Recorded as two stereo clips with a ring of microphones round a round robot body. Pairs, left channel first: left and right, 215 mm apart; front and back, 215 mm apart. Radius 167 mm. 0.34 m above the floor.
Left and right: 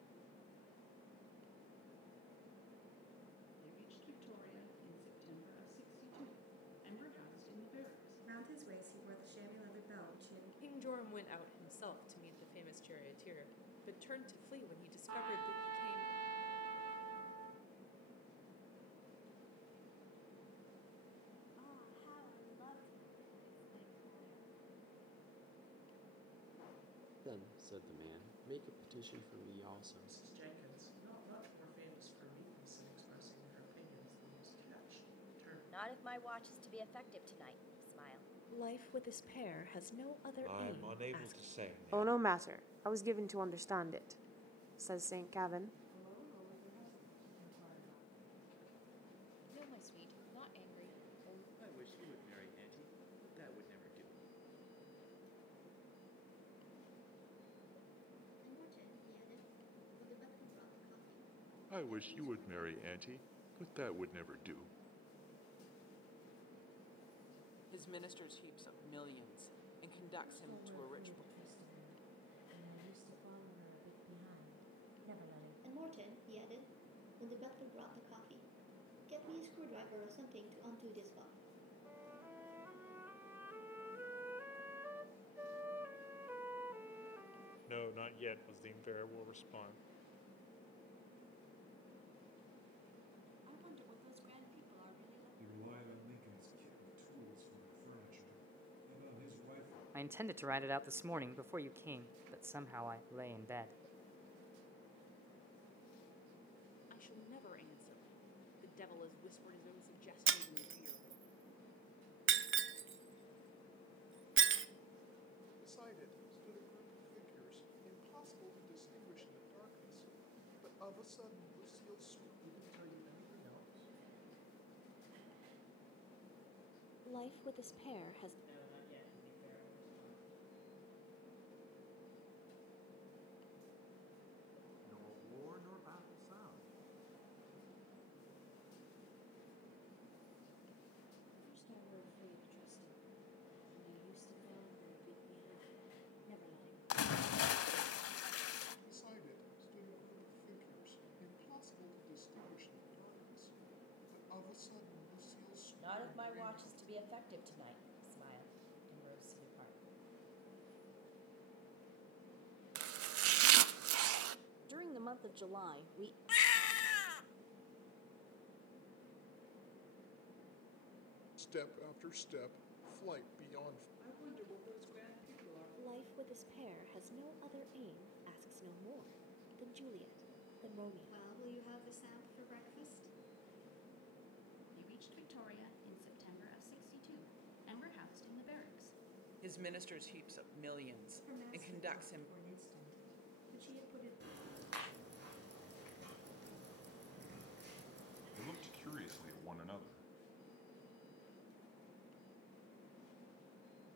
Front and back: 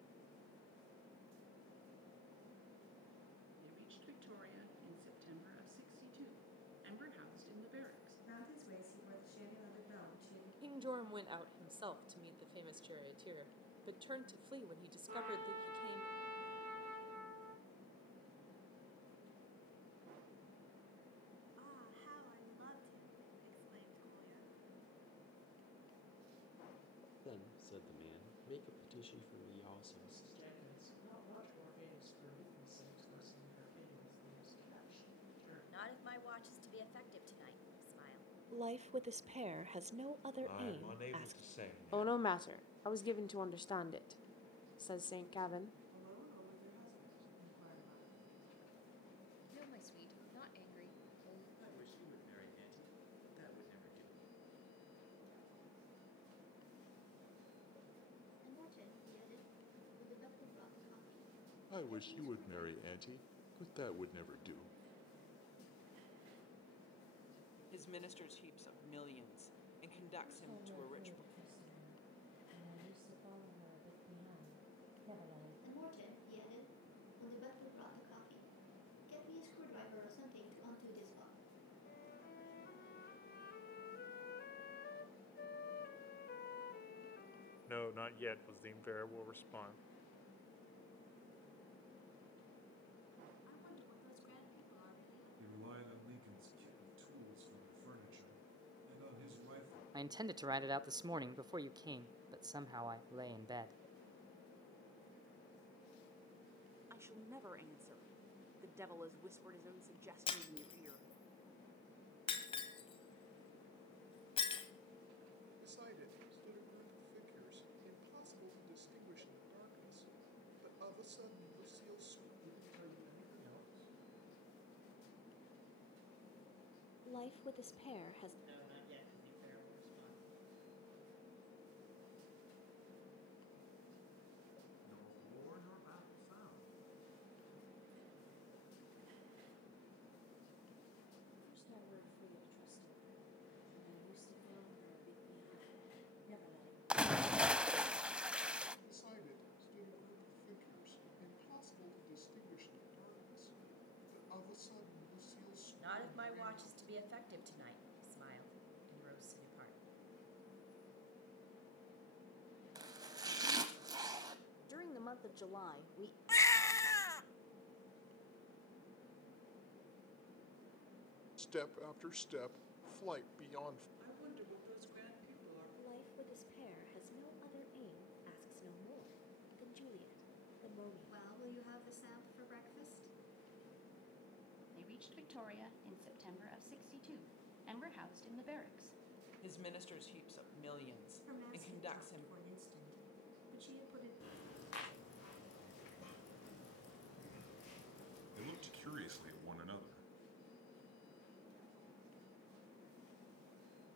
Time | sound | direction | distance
3.6 | a woman speaking | 155° left | 6 m
8.3 | a woman speaking | 55° right | 5 m
10.6 | a woman speaking | 120° left | 1.6 m
15.1 | a trumpet | 115° right | 3.5 m
21.6 | a woman speaking | 160° left | 3.5 m
27.2 | a man speaking | 40° right | 1.1 m
30.0 | a woman speaking | 70° right | 8 m
35.7 | a woman speaking | 5° left | 1.6 m
38.5 | a woman speaking | 130° left | 1.3 m
40.4 | a man speaking | 45° right | 1.8 m
41.9 | a woman speaking | 30° right | 0.9 m
45.9 | a woman speaking | 170° right | 3.5 m
49.5 | a woman speaking | 35° left | 1.7 m
51.6 | a man speaking | 5° left | 6.5 m
58.4 | a woman speaking | 45° left | 7 m
61.7 | a man speaking | 20° right | 0.8 m
67.7 | a woman speaking | 35° left | 1.5 m
70.2 | a woman speaking | 115° right | 1.9 m
75.6 | a woman speaking | 30° right | 7.5 m
81.8 | a flute | 15° right | 2.0 m
87.7 | a man speaking | 75° left | 1.0 m
93.5 | a woman speaking | 30° right | 5 m
95.4 | a man speaking | 150° right | 5 m
99.9 | a man speaking | 150° right | 0.9 m
106.9 | a woman speaking | 105° left | 1.1 m
110.3 | breaking glass | 70° right | 1.3 m
115.6 | a woman speaking | straight behind | 2 m
122.4 | a man speaking | 130° right | 2.5 m
127.0 | a woman speaking | 45° left | 1.1 m
128.4 | a man speaking | 165° left | 6.5 m
134.8 | a man speaking | 15° right | 4 m
141.4 | a woman speaking | 30° left | 7 m
146.9 | a splash | 95° left | 0.9 m
148.9 | a woman speaking | 45° left | 4 m
155.8 | a woman speaking | 155° right | 2.5 m
162.8 | chopping | 105° right | 0.6 m
164.7 | a woman speaking | 50° right | 1.1 m
166.3 | a baby crying | 75° left | 1.0 m
171.4 | a woman speaking | 85° left | 1.4 m
174.0 | a woman speaking | straight behind | 7 m
175.8 | a woman speaking | 40° right | 1.6 m
181.1 | a woman speaking | 35° left | 5 m
184.8 | a woman speaking | 95° left | 2.5 m
189.4 | a woman speaking | 55° right | 1.8 m
191.3 | a woman speaking | 150° right | 4.5 m
194.2 | ticking | 55° right | 8.5 m
198.4 | a man speaking | 175° right | 2 m